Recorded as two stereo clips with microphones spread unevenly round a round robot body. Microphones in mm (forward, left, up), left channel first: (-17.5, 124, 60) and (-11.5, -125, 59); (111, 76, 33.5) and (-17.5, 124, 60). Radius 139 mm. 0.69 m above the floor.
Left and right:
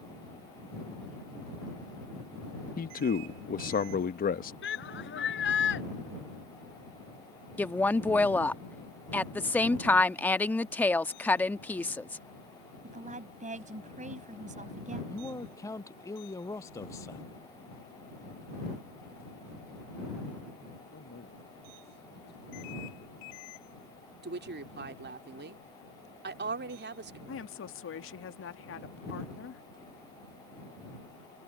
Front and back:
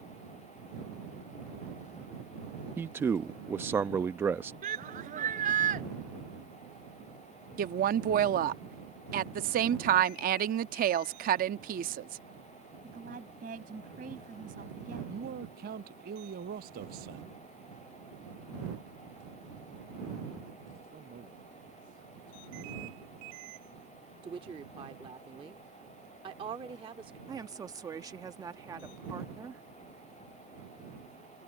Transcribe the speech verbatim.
He, too, was somberly dressed. Give one boil up, at the same time adding the tails cut in pieces. The lad begged and prayed for himself again. You are Count Ilya Rostov's son. To which he replied laughingly, I already have a script. I am so sorry she has not had a partner.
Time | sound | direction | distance
2.8 | a man speaking | 75° left | ?
4.6 | a shout | 135° left | ?
7.6 | a woman speaking | 175° left | ?
12.8 | a woman speaking | 150° right | ?
15.1 | a man speaking | 170° left | ?
20.9 | a man speaking | 140° left | ?
24.2 | a woman speaking | 135° right | ?
27.3 | a woman speaking | 90° left | ?